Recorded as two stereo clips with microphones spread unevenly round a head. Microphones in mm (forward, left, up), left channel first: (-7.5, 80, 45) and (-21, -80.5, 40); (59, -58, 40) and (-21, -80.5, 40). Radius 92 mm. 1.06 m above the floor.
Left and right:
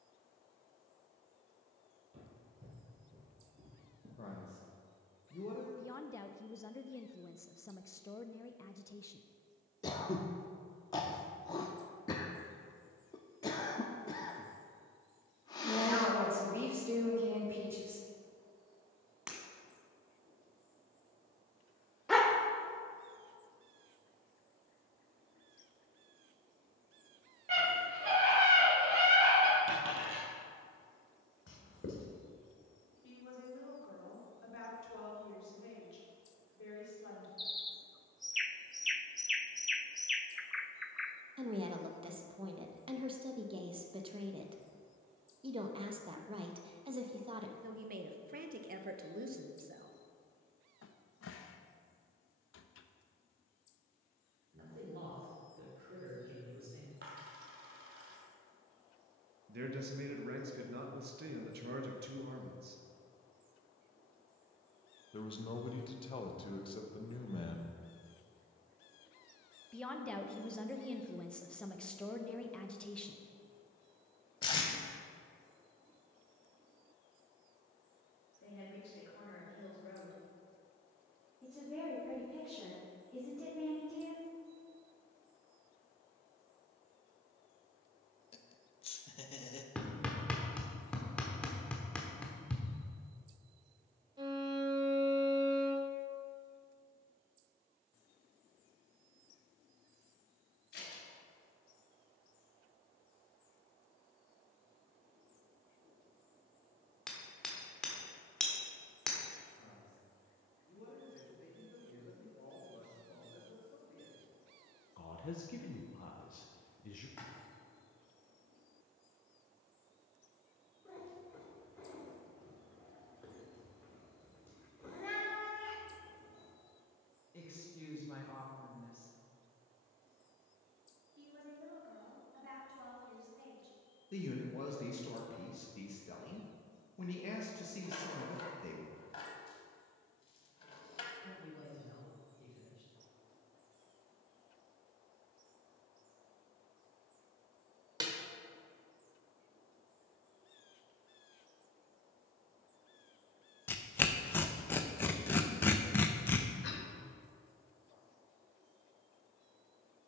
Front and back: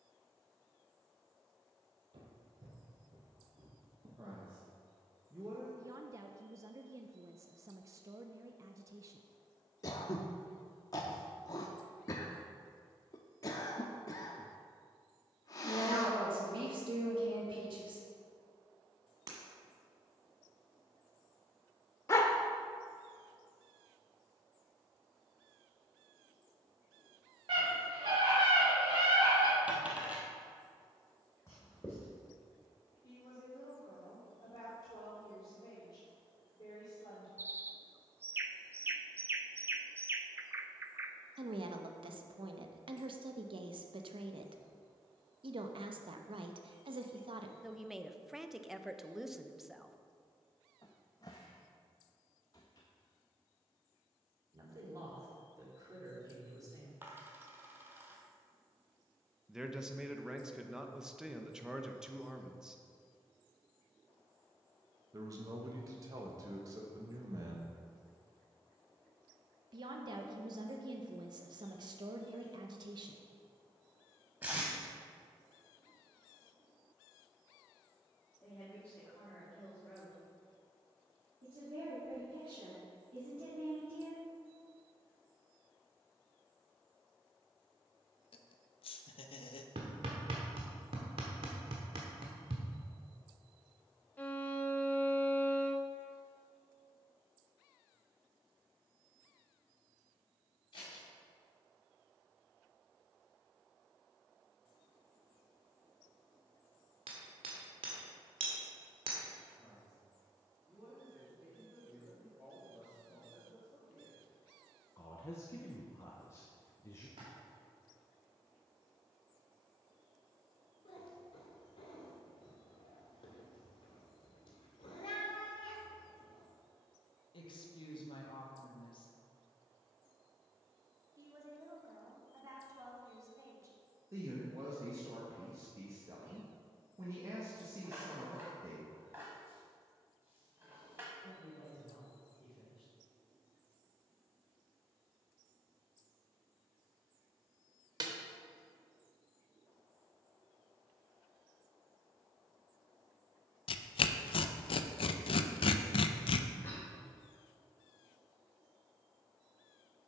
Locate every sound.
2.1 s footsteps: 145° right, 2.5 m; by 4.1 s 140° right, 4.5 m
4.2 s a man speaking: 135° left, 1.2 m
5.8 s a woman speaking: 155° left, 0.5 m
9.8 s throat clearing: 35° left, 0.6 m
15.8 s a woman speaking: 170° right, 2.5 m
19.3 s breaking glass: straight behind, 1.2 m
22.1 s a dog barking: straight ahead, 0.8 m
27.5 s a scream: 145° right, 3.5 m
29.7 s a dropped coin: 90° right, 2.5 m
31.5 s writing: 90° left, 1.6 m
33.0 s a woman speaking: 75° left, 3 m
37.4 s a bird: straight behind, 0.5 m
41.4 s a woman speaking: 150° right, 1.0 m
47.6 s a woman speaking: 80° right, 0.8 m
50.8 s a cupboard door: 80° left, 0.6 m
54.5 s a man speaking: 120° right, 4 m
57.0 s a dropped coin: 110° right, 1.6 m
59.5 s a man speaking: 80° right, 1.0 m
65.1 s a man speaking: 140° left, 1.2 m
69.7 s a woman speaking: 170° left, 1.1 m
74.4 s tape being pulled: 125° left, 1.0 m
78.4 s a woman speaking: 100° left, 2.5 m
81.4 s a woman speaking: 175° left, 3.5 m
88.3 s laughter: 30° left, 0.8 m
89.8 s hammering: 165° left, 1.1 m
94.2 s a violin: 40° right, 0.5 m
100.7 s scissors: 65° left, 4 m
107.1 s hammering: 170° left, 1.6 m
109.6 s a man speaking: 120° left, 2.5 m
115.0 s a man speaking: 65° left, 0.8 m
117.2 s a splash: 165° left, 2.5 m
120.8 s a cat meowing: 5° left, 2.5 m
127.3 s a woman speaking: 10° left, 1.8 m
131.2 s a woman speaking: 115° right, 3 m
134.1 s a man speaking: 130° left, 1.2 m
137.8 s a rattle: 125° left, 1.1 m
141.2 s a man speaking: 60° left, 4 m
148.0 s a snare drum: 155° right, 1.0 m
153.7 s tearing paper: 5° left, 0.5 m
156.6 s a cough: 90° left, 1.5 m